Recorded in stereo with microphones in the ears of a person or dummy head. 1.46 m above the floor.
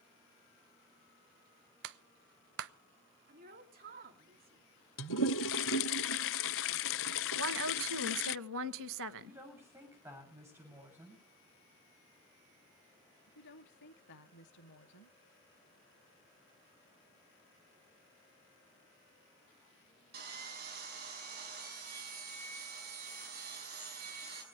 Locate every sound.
1.8 s a clap: 70° right (ahead or behind), 0.7 m
3.3 s a woman speaking: 45° right (ahead or behind), 3 m
5.0 s a toilet flushing: 65° left (ahead or behind), 0.6 m
7.4 s a woman speaking: 75° right (ahead or behind), 1.1 m
9.2 s a woman speaking: 15° right (ahead or behind), 7.5 m
13.3 s a woman speaking: 65° left (ahead or behind), 0.7 m
20.1 s sawing: 55° right (ahead or behind), 5 m